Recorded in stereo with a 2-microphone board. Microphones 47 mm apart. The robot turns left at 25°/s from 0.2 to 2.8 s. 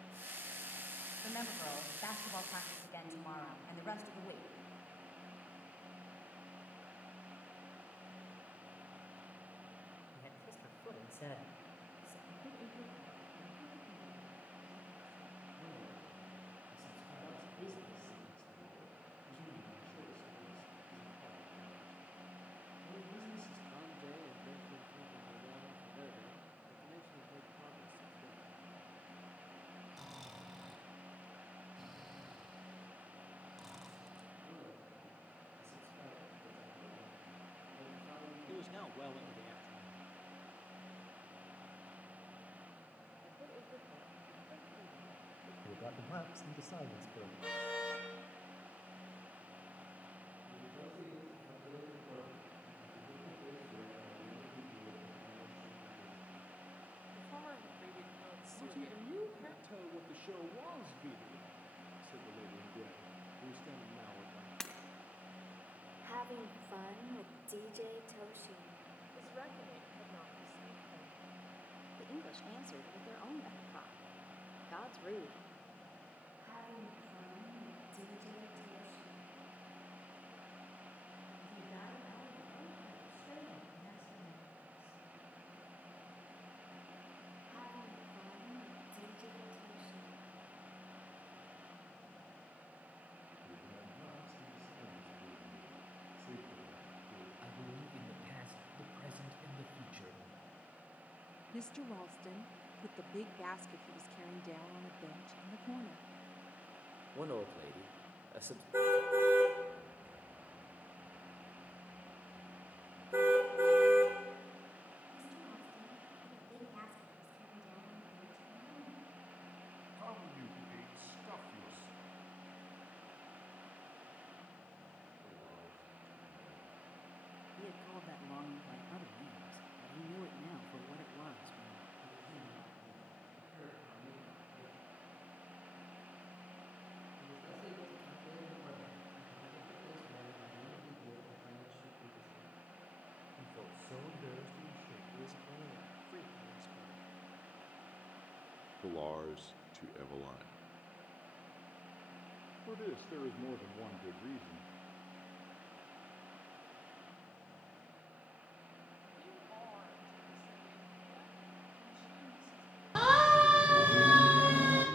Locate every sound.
1.2 s a woman speaking: 115° left, 3 m; by 4.5 s 80° left, 3 m
10.1 s a man speaking: 60° left (ahead or behind), 2 m
12.3 s a woman speaking: 25° right (ahead or behind), 4.5 m
15.6 s a man speaking: 35° right (ahead or behind), 4.5 m
17.2 s a man speaking: 25° left (ahead or behind), 5 m
23.7 s a man speaking: 40° right (ahead or behind), 1.5 m
29.9 s snoring: 5° right (ahead or behind), 2 m
34.4 s a man speaking: 60° right (ahead or behind), 8 m
38.5 s a man speaking: 10° left (ahead or behind), 1.2 m
43.2 s a woman speaking: 55° right (ahead or behind), 1.6 m
45.6 s a man speaking: 70° left (ahead or behind), 2 m
47.4 s a car horn: 25° right (ahead or behind), 8.5 m
50.5 s a man speaking: 80° right, 8.5 m
57.1 s a woman speaking: 10° left (ahead or behind), 1.2 m
58.5 s a man speaking: 30° right (ahead or behind), 1.3 m
64.6 s breaking glass: 5° left (ahead or behind), 2.5 m
66.0 s a woman speaking: 55° right (ahead or behind), 1.5 m
69.2 s a woman speaking: 5° left (ahead or behind), 2 m
72.0 s a woman speaking: 20° left (ahead or behind), 1.4 m
76.4 s a woman speaking: 70° right (ahead or behind), 5.5 m
81.4 s a woman speaking: 55° left (ahead or behind), 4 m
87.5 s a woman speaking: 25° right (ahead or behind), 5 m
93.4 s a man speaking: 60° right (ahead or behind), 7.5 m
97.4 s a man speaking: 30° right (ahead or behind), 3 m
101.5 s a woman speaking: 20° left (ahead or behind), 0.6 m
107.2 s a man speaking: 50° right (ahead or behind), 1.4 m
108.7 s a car horn: 55° right (ahead or behind), 5 m
115.1 s a woman speaking: 20° right (ahead or behind), 5 m
120.0 s a man speaking: 40° right (ahead or behind), 3 m
125.2 s a man speaking: 75° right (ahead or behind), 9.5 m
127.6 s a man speaking: 30° left (ahead or behind), 1.1 m
132.0 s a man speaking: 55° right (ahead or behind), 8.5 m
137.2 s a man speaking: 15° right (ahead or behind), 6 m
143.4 s a man speaking: 45° right (ahead or behind), 2.5 m
145.1 s a man speaking: 10° right (ahead or behind), 1.8 m
148.8 s a man speaking: 5° right (ahead or behind), 0.8 m
152.7 s a man speaking: 40° left (ahead or behind), 1.1 m
159.2 s a woman speaking: 25° right (ahead or behind), 2.5 m
162.9 s a siren: 15° right (ahead or behind), 2.5 m; by 164.9 s 40° right (ahead or behind), 3.5 m